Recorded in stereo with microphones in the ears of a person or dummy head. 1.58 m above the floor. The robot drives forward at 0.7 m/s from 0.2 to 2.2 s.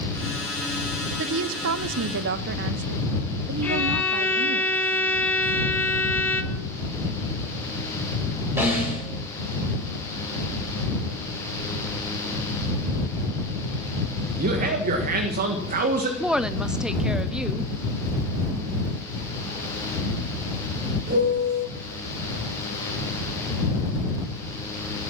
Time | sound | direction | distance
1.2 | a woman speaking | 60° right (ahead or behind) | 0.7 m
3.6 | a violin | 15° left (ahead or behind) | 2 m
8.6 | a snare drum | 10° right (ahead or behind) | 9 m
14.4 | a man speaking | 50° right (ahead or behind) | 1.6 m
16.2 | a woman speaking | 5° right (ahead or behind) | 0.5 m
21.1 | a piano | 50° right (ahead or behind) | 5.5 m